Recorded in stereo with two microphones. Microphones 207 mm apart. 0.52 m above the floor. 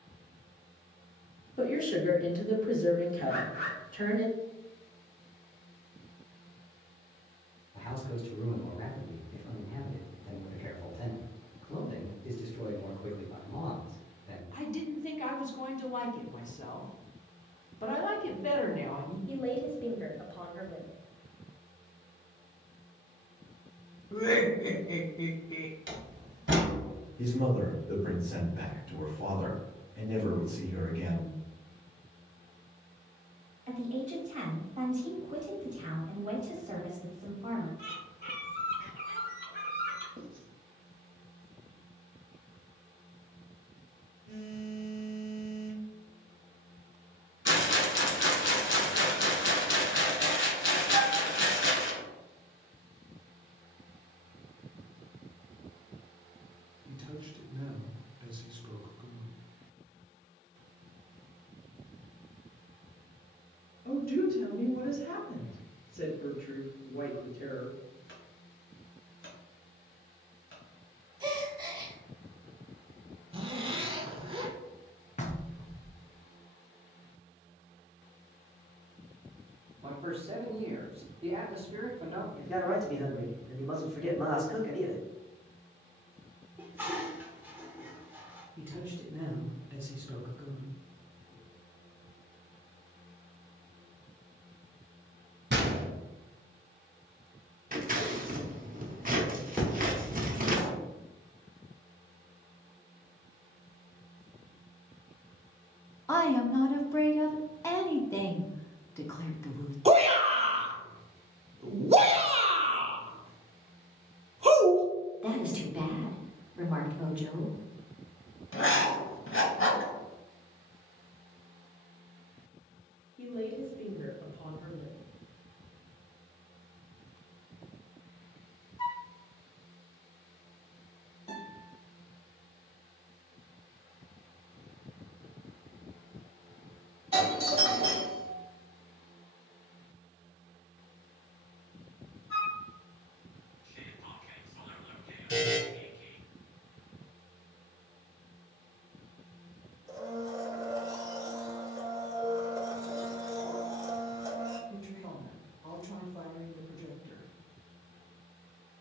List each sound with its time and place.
1.6 s a woman speaking: 40° left (ahead or behind), 1.3 m
3.3 s a bird: 50° left (ahead or behind), 1.8 m
7.7 s a man speaking: 25° left (ahead or behind), 1.7 m
14.5 s a woman speaking: 35° left (ahead or behind), 0.9 m
19.3 s a woman speaking: 10° left (ahead or behind), 1.2 m
24.1 s laughter: 20° left (ahead or behind), 0.7 m
25.9 s a door slam: 65° right (ahead or behind), 1.2 m
27.2 s a man speaking: 60° left (ahead or behind), 2 m
33.7 s a woman speaking: 35° right (ahead or behind), 1.4 m
37.8 s a bird: 55° left (ahead or behind), 1.6 m
40.2 s writing: 40° right (ahead or behind), 1.1 m
44.2 s a phone buzzing: 55° left (ahead or behind), 1.8 m
47.5 s a rattle: 70° left (ahead or behind), 1.1 m
50.9 s a flute: 25° left (ahead or behind), 2.0 m
56.9 s a man speaking: 20° right (ahead or behind), 0.9 m
63.9 s a woman speaking: 45° left (ahead or behind), 1.7 m
68.1 s a clunk: 65° left (ahead or behind), 1.4 m
71.2 s a gasp: 20° right (ahead or behind), 1.2 m
73.3 s a zipper: 25° right (ahead or behind), 0.6 m
75.2 s knocking: 35° left (ahead or behind), 0.6 m
79.8 s a man speaking: 30° right (ahead or behind), 1.1 m
82.3 s a man speaking: centre (ahead or behind), 1.3 m
86.6 s dishes clattering: 10° right (ahead or behind), 0.8 m
88.6 s a man speaking: 10° right (ahead or behind), 1.0 m
95.5 s a gunshot: 60° right (ahead or behind), 0.8 m
97.7 s scissors: 40° right (ahead or behind), 0.9 m
99.6 s an explosion: 5° left (ahead or behind), 1.5 m
106.1 s a woman speaking: 15° left (ahead or behind), 0.6 m
109.8 s a shout: 30° right (ahead or behind), 0.7 m
115.2 s a woman speaking: 5° right (ahead or behind), 1.4 m
118.5 s writing: 75° left (ahead or behind), 0.9 m
123.2 s a woman speaking: 45° left (ahead or behind), 0.9 m
128.8 s a flute: 25° left (ahead or behind), 0.7 m
131.3 s a guitar: 30° left (ahead or behind), 1.1 m
137.1 s a doorbell: 30° right (ahead or behind), 1.4 m
142.3 s a flute: 80° left, 1.5 m
143.6 s whispering: 60° left (ahead or behind), 1.2 m
145.3 s a buzzer: 75° left (ahead or behind), 2 m
149.9 s a blender: 15° right (ahead or behind), 0.8 m
154.7 s a woman speaking: 20° left (ahead or behind), 1.8 m